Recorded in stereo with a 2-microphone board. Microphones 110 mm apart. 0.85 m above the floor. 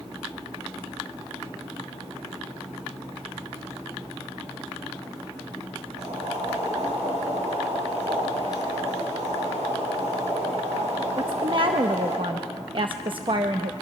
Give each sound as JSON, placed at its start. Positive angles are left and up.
{"t": 6.0, "sound": "boiling", "side_deg": -80, "distance_m": 9.0}
{"t": 11.2, "sound": "a woman speaking", "side_deg": -50, "distance_m": 0.8}